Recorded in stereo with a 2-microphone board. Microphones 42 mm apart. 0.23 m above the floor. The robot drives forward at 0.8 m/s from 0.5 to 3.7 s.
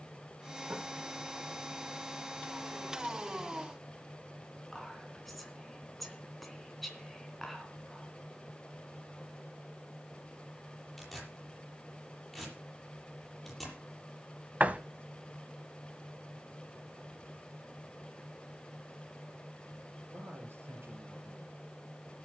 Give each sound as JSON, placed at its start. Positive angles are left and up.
{"t": 0.7, "sound": "knocking", "side_deg": -70, "distance_m": 5.5}
{"t": 4.7, "sound": "whispering", "side_deg": 0, "distance_m": 3.0}
{"t": 11.0, "sound": "tearing paper", "side_deg": 0, "distance_m": 7.0}
{"t": 14.6, "sound": "a door slam", "side_deg": -35, "distance_m": 0.9}
{"t": 20.1, "sound": "a man speaking", "side_deg": -75, "distance_m": 4.5}